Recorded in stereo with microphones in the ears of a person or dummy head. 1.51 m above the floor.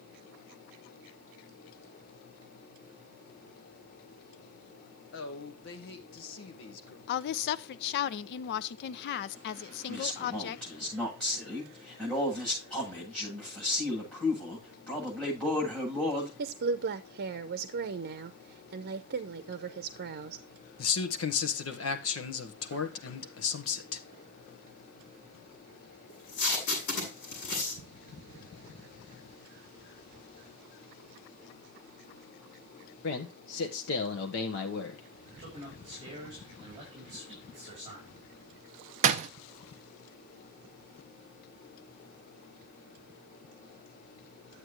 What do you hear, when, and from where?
5.1 s a woman speaking: 80° left, 1.5 m
7.1 s a woman speaking: 55° left (ahead or behind), 0.5 m
9.9 s a man speaking: 10° left (ahead or behind), 9 m
16.4 s a woman speaking: 65° right (ahead or behind), 0.7 m
20.8 s a man speaking: 80° left, 1.4 m
26.1 s tape being pulled: 65° left (ahead or behind), 6.5 m
33.0 s a man speaking: 65° left (ahead or behind), 1.2 m
35.3 s a man speaking: 25° right (ahead or behind), 4.5 m
39.0 s a door slam: 35° right (ahead or behind), 0.5 m